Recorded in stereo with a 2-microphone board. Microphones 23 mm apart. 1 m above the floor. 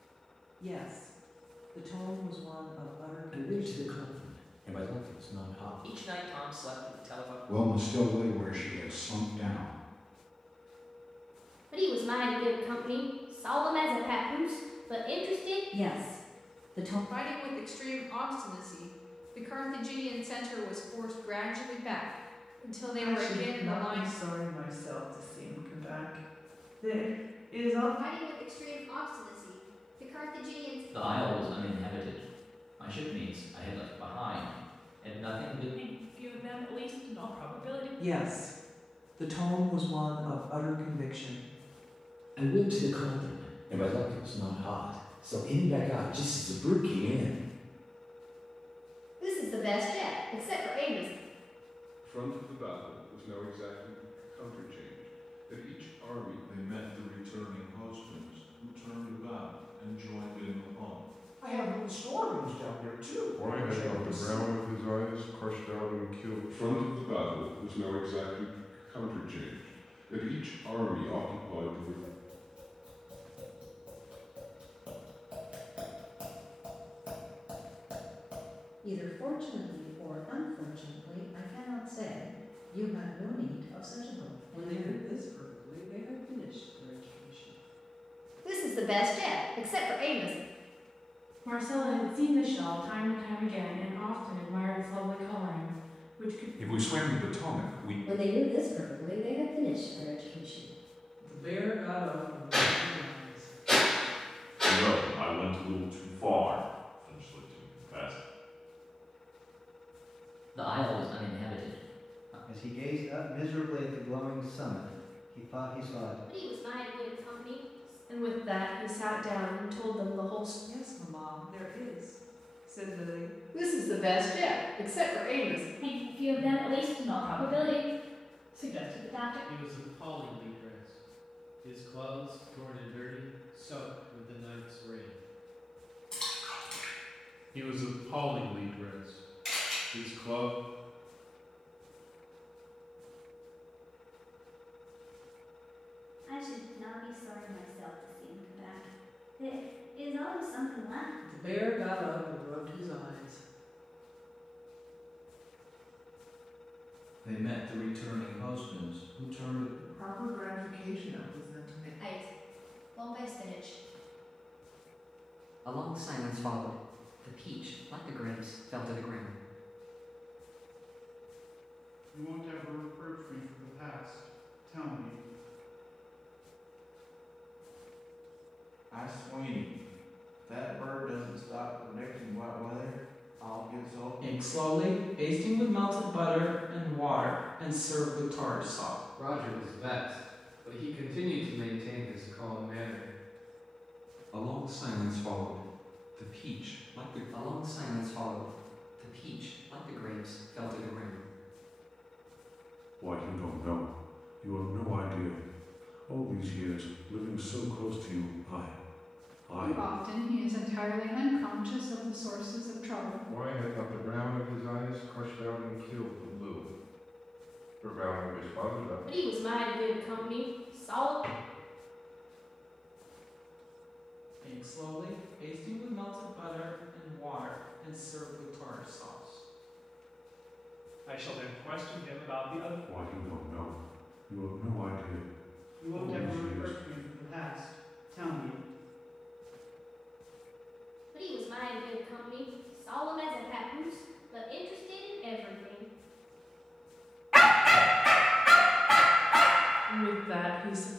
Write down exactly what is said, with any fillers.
Yes, the tone was one of utter conviction. Anybody like it's not hot. Each night Tom slept at the telephone. Wilma still lay where she had sunk down. But he was mighty good company, solemn as a papoose, but interested. Yes, the tone. Fighting with extreme obstinacy, the Carthaginian center was forced gradually back until they I were again in the line. I should not be sorry myself to see him come back. There, it is all fighting with extreme obstinacy, the Carthaginians. The isle was uninhabited. My shipmates I had left behind had nothing but a few of them, at least in all probability. Yes, the tone was one of utter conviction. I went to the continent, and my luck was not hot, so in back out just as the brute came in. This is the best yet, except for Amy's. The front of the battle was now exactly counterchanged. At each army they met the returning husbands, who turned about and joined in the hunt. I have little storerooms down there too. One had on the ground with his eyes crushed out and killed. The front of the battle was now exactly counterchanged. That each army occupied the river. Either fortunately or unfortunately, I cannot say, you have no need of such a book. When they heard this perfectly, they have finished their education. This is the best yet, except for Amos. Marcella had seen the shell time and time again and often admired its lovely coloring, which could... If we swam the Potomac, we... When they knew this perfectly, they had finished their education. The bear got up and looked at his eyes. No, I went a little too far, essentially, to confess. The isle was uninhabited. As he gazed up miserably at the glowing summit, he thought he saw it. But he was mighty good company. And with that, he sat down and told them the whole story. Yes, Mamma, there is, said Lily. This is the best yet, except for Amos. A few of them, at least in all probability, suggested the doctor. He was appallingly dressed. His clothes, torn and dirty, soaked with the night's rain. He was appallingly dressed. His club. I should not be sorry myself to see him come back. There is always something left. The bear got up and rubbed his eyes. They met the returning husbands, who turned the proper gratification of was then to make. Eight. Long bay spinach. A long silence followed. The peach, like the grapes, fell to the ground. You won't ever reproach me for the past. Tell me. I Sweeney, if that bird doesn't stop predicting wet weather, I'll get salty. Ink slowly, basting with melted butter and water, and served with tartar sauce. Roger was vexed, but he continued to maintain his calm manner. A long silence followed. The peach, like the... A long silence followed. The peach, like the grapes, fell to the ground. Why, you don't know. You have no idea. All these years, living so close to you, I... I... Often he is entirely unconscious of the sources of trouble. Why had not the brown of his eyes crushed out and killed the blue? The brown of his father's eyes. But he was mighty good company. Solid. Bake slowly, basting with melted butter and water, and served with tartar sauce. I shall then question him about the other. Why, you don't know. You have no idea. You won't ever reproach me for the past. Tell me. But he was mighty good company, solemn as a papoose, but interested in everything. And with that, he said.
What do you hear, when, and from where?
0.6 s a woman speaking: 5° left (ahead or behind), 0.5 m
3.3 s a man speaking: 15° left (ahead or behind), 0.7 m
5.8 s a man speaking: 35° right (ahead or behind), 0.7 m
7.5 s a man speaking: 45° right (ahead or behind), 1.1 m
11.7 s a woman speaking: 60° right (ahead or behind), 0.6 m
15.7 s a woman speaking: 25° left (ahead or behind), 0.7 m
17.1 s a woman speaking: 20° left (ahead or behind), 0.6 m
23.0 s a woman speaking: 20° right (ahead or behind), 0.7 m
28.0 s a woman speaking: 55° right (ahead or behind), 2.0 m
30.9 s a man speaking: 65° right (ahead or behind), 1.3 m
35.8 s a woman speaking: 10° left (ahead or behind), 0.6 m
38.0 s a woman speaking: 10° right (ahead or behind), 0.8 m
42.4 s a man speaking: 70° right (ahead or behind), 1.8 m
49.2 s a woman speaking: 35° left (ahead or behind), 1.7 m
52.0 s a man speaking: 75° right (ahead or behind), 1.8 m
56.5 s a man speaking: 80° right, 1.8 m
61.4 s a man speaking: 70° right (ahead or behind), 2.0 m
63.4 s a man speaking: 55° left (ahead or behind), 0.5 m
66.5 s a man speaking: 25° right (ahead or behind), 0.7 m
72.0 s tapping: 65° right (ahead or behind), 0.9 m
78.8 s a woman speaking: 50° left (ahead or behind), 0.7 m
84.5 s a woman speaking: 60° right (ahead or behind), 1.6 m
88.5 s a woman speaking: 35° right (ahead or behind), 0.6 m
91.5 s a woman speaking: 45° right (ahead or behind), 1.8 m
96.6 s a man speaking: 15° right (ahead or behind), 0.6 m
98.0 s a woman speaking: 35° right (ahead or behind), 1.3 m
101.2 s a woman speaking: 20° right (ahead or behind), 1.8 m
102.5 s a whoosh: 10° left (ahead or behind), 1.4 m
104.6 s a man speaking: 85° right, 1.7 m
110.5 s a man speaking: 10° right (ahead or behind), 0.7 m
112.5 s a man speaking: 35° left (ahead or behind), 0.9 m
116.3 s a woman speaking: 30° right (ahead or behind), 0.7 m
118.1 s a woman speaking: 20° right (ahead or behind), 0.9 m
120.7 s a woman speaking: 30° right (ahead or behind), 0.7 m
123.5 s a woman speaking: 20° left (ahead or behind), 0.7 m
125.8 s a woman speaking: 55° right (ahead or behind), 1.1 m
129.5 s a man speaking: centre (ahead or behind), 0.6 m
136.1 s a splash: 30° left (ahead or behind), 0.9 m
137.5 s a man speaking: 60° right (ahead or behind), 0.7 m
139.4 s a camera shutter: 5° right (ahead or behind), 1.8 m
146.3 s a woman speaking: 55° right (ahead or behind), 1.2 m
151.2 s a woman speaking: 80° right, 0.9 m
157.2 s a man speaking: 10° left (ahead or behind), 1.6 m
159.8 s a woman speaking: centre (ahead or behind), 0.9 m
162.0 s a woman speaking: 35° left (ahead or behind), 1.7 m
165.7 s a man speaking: 60° right (ahead or behind), 0.8 m
172.1 s a man speaking: 5° right (ahead or behind), 1.3 m
178.9 s a man speaking: 50° right (ahead or behind), 1.1 m
184.2 s a woman speaking: 60° right (ahead or behind), 1.3 m
189.2 s a man speaking: 65° right (ahead or behind), 1.5 m
194.3 s a man speaking: 15° right (ahead or behind), 2.0 m
197.3 s a man speaking: 10° left (ahead or behind), 1.5 m
203.0 s a man speaking: 5° left (ahead or behind), 0.7 m
209.6 s a woman speaking: 65° right (ahead or behind), 0.8 m
213.3 s a man speaking: 35° left (ahead or behind), 1.6 m
219.1 s a woman speaking: 25° left (ahead or behind), 1.0 m
221.2 s a drawer: 65° right (ahead or behind), 1.6 m
224.4 s a woman speaking: 65° right (ahead or behind), 1.4 m
231.1 s a man speaking: 45° right (ahead or behind), 1.5 m
232.9 s a man speaking: 10° right (ahead or behind), 1.8 m
235.8 s a man speaking: 70° right (ahead or behind), 1.2 m
241.1 s a woman speaking: 60° right (ahead or behind), 1.5 m
247.3 s a dog barking: 5° right (ahead or behind), 0.5 m
249.9 s a woman speaking: 20° right (ahead or behind), 0.6 m